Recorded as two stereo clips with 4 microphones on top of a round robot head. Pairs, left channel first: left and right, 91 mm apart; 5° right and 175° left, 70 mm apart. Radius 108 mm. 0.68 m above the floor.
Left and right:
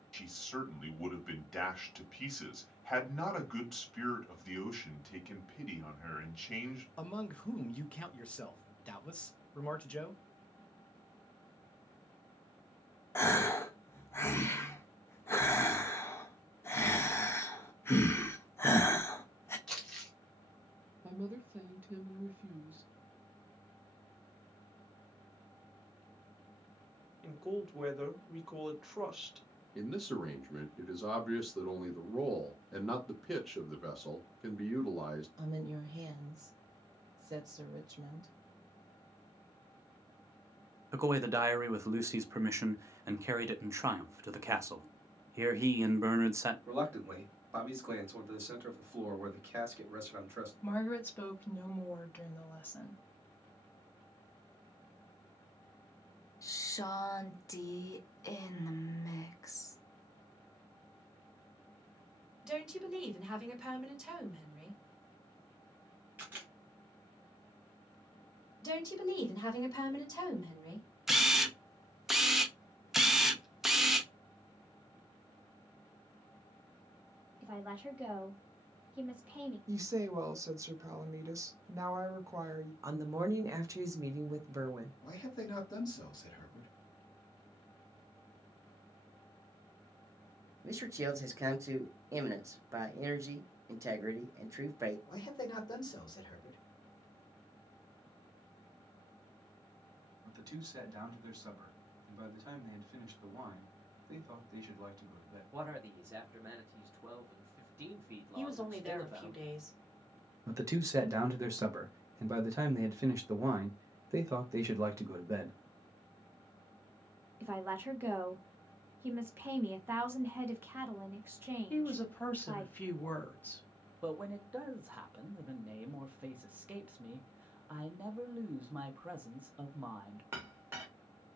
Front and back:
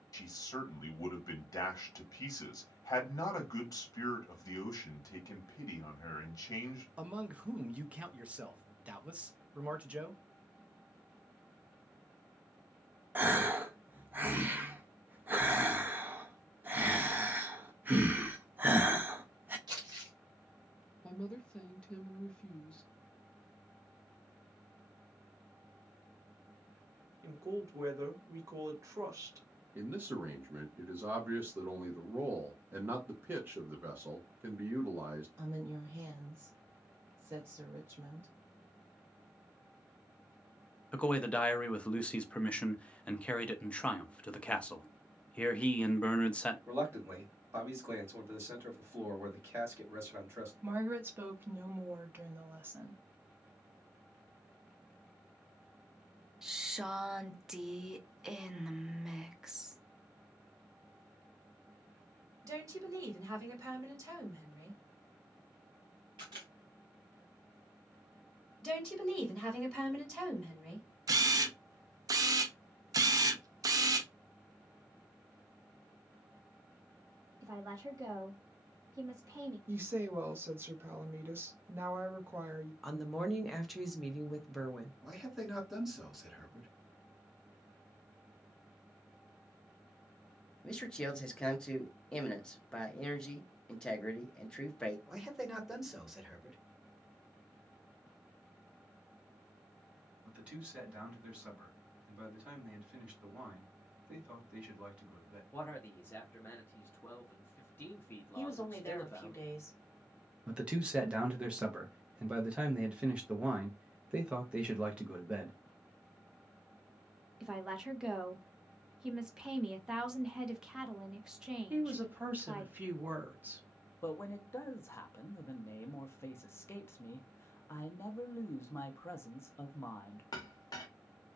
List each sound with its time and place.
0.1 s a man speaking: straight ahead, 1.1 m
7.0 s a man speaking: 140° left, 0.6 m
13.2 s a gasp: 135° left, 0.6 m
19.7 s crumpling: 175° left, 0.8 m
21.0 s a woman speaking: 55° right, 0.5 m
27.2 s a woman speaking: 175° right, 1.0 m
29.8 s a man speaking: straight behind, 0.8 m
35.4 s a woman speaking: 130° right, 0.8 m
40.9 s a man speaking: 60° right, 0.5 m
46.7 s a man speaking: 145° right, 1.5 m
50.6 s a woman speaking: 140° left, 0.8 m
56.4 s a woman speaking: 100° left, 0.6 m
62.4 s a woman speaking: 170° right, 1.4 m
66.2 s a camera shutter: 155° right, 0.5 m
68.6 s a woman speaking: 85° left, 1.2 m
71.1 s a camera shutter: 175° right, 0.5 m
77.4 s a woman speaking: 165° right, 1.5 m
79.7 s a woman speaking: 135° right, 0.7 m
82.8 s a woman speaking: 90° right, 0.7 m
85.0 s a man speaking: 95° left, 1.5 m
90.6 s a man speaking: 70° right, 0.7 m
95.1 s a man speaking: 95° left, 1.0 m
100.2 s a man speaking: 115° right, 1.5 m
105.5 s a man speaking: 40° right, 0.7 m
108.3 s a woman speaking: 5° right, 1.4 m
110.5 s a man speaking: 120° right, 0.5 m
117.4 s a woman speaking: 115° right, 0.7 m
121.7 s a woman speaking: 140° left, 0.9 m
124.0 s a man speaking: 25° right, 0.6 m
130.3 s a clink: 25° right, 0.7 m